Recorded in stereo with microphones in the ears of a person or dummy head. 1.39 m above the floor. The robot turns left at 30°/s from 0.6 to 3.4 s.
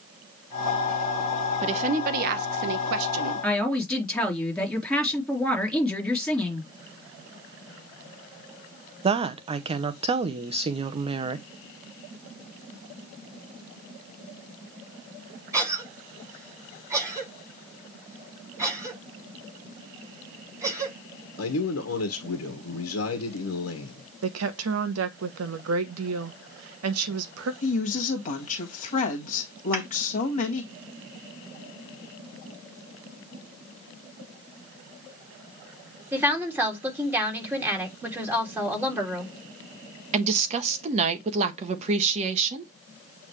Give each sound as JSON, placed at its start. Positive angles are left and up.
{"t": 1.6, "sound": "a woman speaking", "azimuth_deg": -30, "distance_m": 1.2}
{"t": 3.4, "sound": "a woman speaking", "side_deg": 10, "distance_m": 3.5}
{"t": 9.0, "sound": "a woman speaking", "side_deg": -35, "distance_m": 0.8}
{"t": 15.5, "sound": "a cough", "side_deg": -15, "distance_m": 5.5}
{"t": 21.4, "sound": "a man speaking", "side_deg": 75, "distance_m": 1.5}
{"t": 24.2, "sound": "a woman speaking", "side_deg": -90, "distance_m": 1.0}
{"t": 27.6, "sound": "a woman speaking", "side_deg": 35, "distance_m": 1.7}
{"t": 29.7, "sound": "a thud", "side_deg": -10, "distance_m": 6.0}
{"t": 36.1, "sound": "a woman speaking", "side_deg": -10, "distance_m": 3.0}
{"t": 40.1, "sound": "a woman speaking", "side_deg": -35, "distance_m": 1.2}